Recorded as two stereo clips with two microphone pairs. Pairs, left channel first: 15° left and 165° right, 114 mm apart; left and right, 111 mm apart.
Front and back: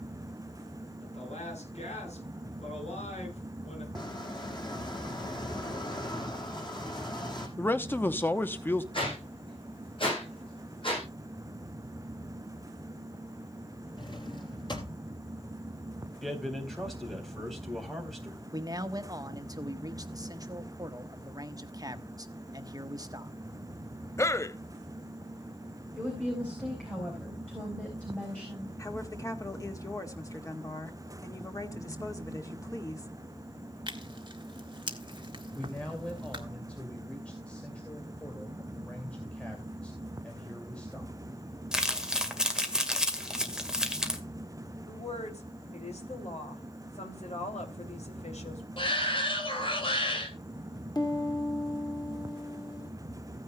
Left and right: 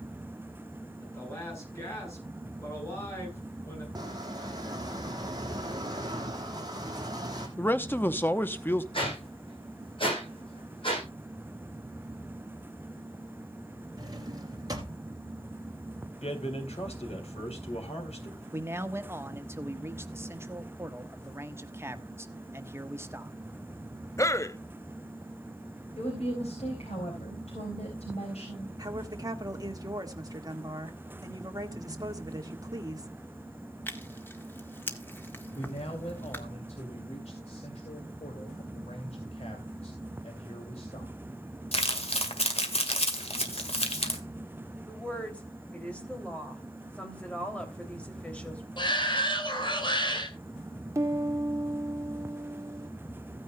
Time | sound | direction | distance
1.0 | a woman speaking | 30° left | 9 m
4.0 | a squeak | 40° right | 3 m
7.6 | a man speaking | 55° left | 0.8 m
8.9 | a whoosh | 55° left | 9.5 m
14.0 | a drawer | 35° right | 2.5 m
16.2 | a man speaking | 100° left | 3.5 m
18.5 | a man speaking | 140° right | 1.1 m
24.2 | a man speaking | 60° left | 0.6 m
26.0 | a woman speaking | 90° left | 4.5 m
28.8 | a woman speaking | 45° right | 1.7 m
33.9 | tearing paper | 160° left | 1.6 m
35.5 | a man speaking | 95° left | 2.5 m
41.7 | crumpling | 110° left | 1.8 m
44.9 | a woman speaking | 10° left | 3 m
48.8 | a shout | 50° left | 3.5 m
51.0 | a piano | 35° right | 2.0 m